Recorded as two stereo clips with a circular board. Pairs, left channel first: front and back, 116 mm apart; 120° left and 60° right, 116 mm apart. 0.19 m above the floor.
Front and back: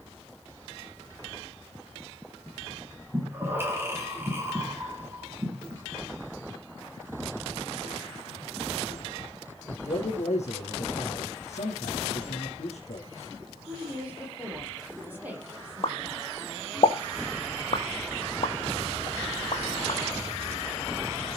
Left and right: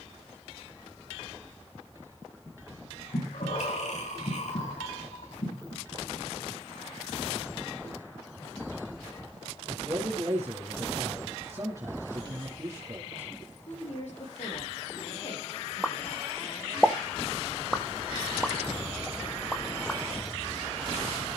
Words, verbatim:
Rolling lasers in the cloud sometimes become a huge focus.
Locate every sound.
3.1 s breathing: 110° left, 7 m
9.7 s a man speaking: straight ahead, 4 m
13.7 s a woman speaking: 105° left, 7.5 m
15.8 s a pop: 35° left, 1.6 m